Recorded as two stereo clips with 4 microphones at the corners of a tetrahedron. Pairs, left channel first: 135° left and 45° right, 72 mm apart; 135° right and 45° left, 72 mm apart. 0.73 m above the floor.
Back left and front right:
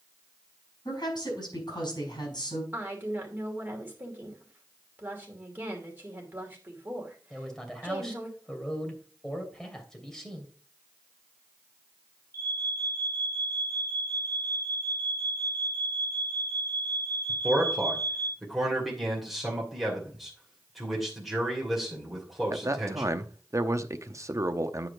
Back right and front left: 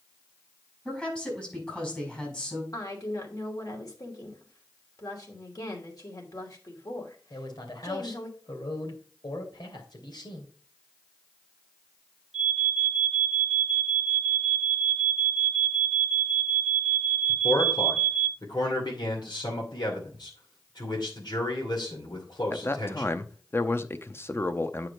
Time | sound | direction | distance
0.8 | a woman speaking | 150° left | 5.5 m
2.7 | a woman speaking | 105° right | 2.5 m
7.3 | a man speaking | 145° right | 2.5 m
12.3 | an alarm | 120° left | 2 m
17.3 | a man speaking | 135° right | 2.5 m
22.5 | a man speaking | 85° right | 0.7 m